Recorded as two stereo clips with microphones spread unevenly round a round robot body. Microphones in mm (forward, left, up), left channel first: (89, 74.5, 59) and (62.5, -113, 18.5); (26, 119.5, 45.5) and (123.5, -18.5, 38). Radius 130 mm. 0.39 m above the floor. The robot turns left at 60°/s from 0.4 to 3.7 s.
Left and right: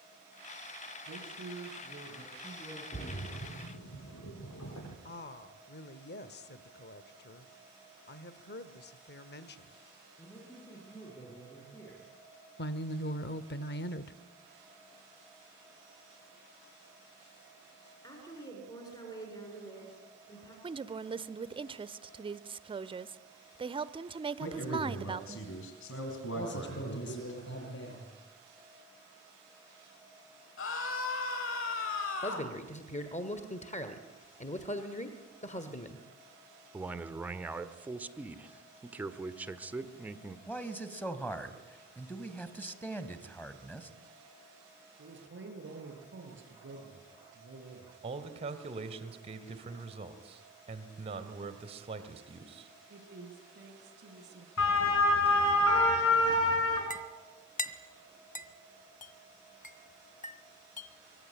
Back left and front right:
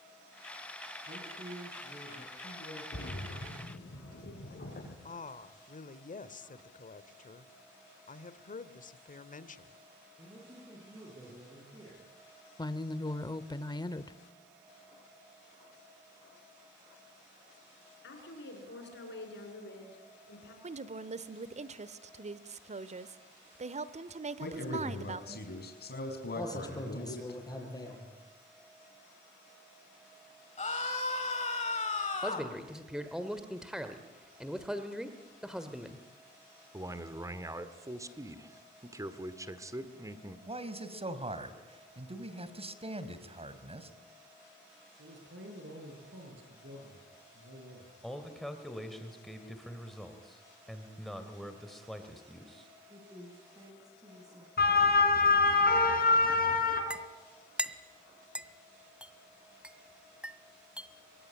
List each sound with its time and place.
1.1 s a man speaking: 100° right, 4.5 m; by 3.4 s 120° left, 4.5 m
2.9 s a splash: 140° left, 7 m; by 5.0 s 95° left, 7 m
5.0 s a woman speaking: 110° left, 1.5 m
10.2 s a man speaking: 10° left, 9.5 m
12.6 s a woman speaking: 65° left, 1.2 m
18.0 s a woman speaking: 155° left, 6.5 m
20.6 s a woman speaking: 65° right, 1.0 m
24.4 s a man speaking: 110° left, 4.5 m
26.4 s a man speaking: 60° left, 10 m
30.6 s a scream: 85° left, 2.5 m
32.2 s a man speaking: 30° left, 1.8 m
36.7 s a man speaking: 75° right, 1.4 m
40.5 s a man speaking: 5° right, 2.5 m
45.0 s a man speaking: 85° right, 7.5 m
48.0 s a man speaking: 145° right, 2.0 m
52.9 s a woman speaking: 130° right, 4.5 m
54.6 s a siren: 105° left, 5 m; by 56.8 s 90° left, 5.5 m
56.9 s a clink: 30° left, 1.6 m